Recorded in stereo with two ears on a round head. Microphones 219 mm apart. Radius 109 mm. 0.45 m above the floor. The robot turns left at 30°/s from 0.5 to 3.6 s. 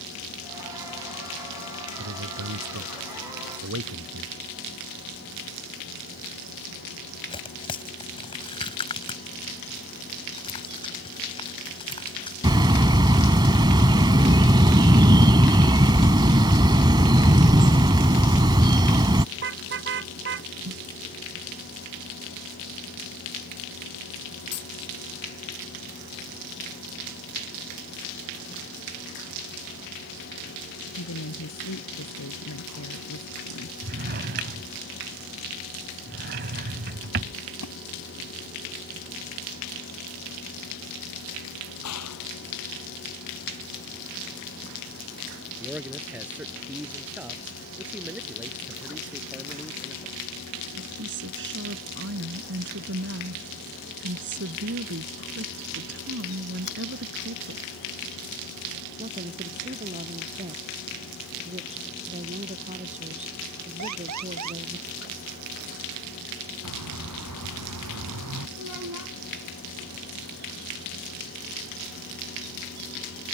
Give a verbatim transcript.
It is his bound spirit, awakened me. Even in his sleep, this was an accord with him. The organist has certain keys and chops, which he manipulates to produce his harmonies and effects. A piece of sharp iron entered the mouth and severely pricked the tongue whenever the culprit. Nothing could exceed the level of depth which the younger cottagers exhibited towards their victims.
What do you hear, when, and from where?
2.0 s a man speaking: 65° right (ahead or behind); by 4.3 s 60° right (ahead or behind)
7.3 s tearing paper: 25° left (ahead or behind)
12.4 s a bird: 20° right (ahead or behind)
19.4 s a car horn: 50° right (ahead or behind)
20.6 s a snare drum: 75° right (ahead or behind)
24.5 s a dropped coin: 70° left (ahead or behind)
31.0 s a woman speaking: 75° left (ahead or behind)
33.8 s a drawer: 45° right (ahead or behind)
37.6 s a splash: 75° left (ahead or behind)
41.8 s a gunshot: 80° left
45.6 s a man speaking: 5° right (ahead or behind)
50.8 s a woman speaking: 50° right (ahead or behind)
56.7 s a finger snap: 80° left
59.0 s a woman speaking: 30° right (ahead or behind)
63.8 s an alarm: 80° right
66.6 s footsteps: 80° right; by 68.5 s 75° right (ahead or behind)
68.6 s a child speaking: 80° right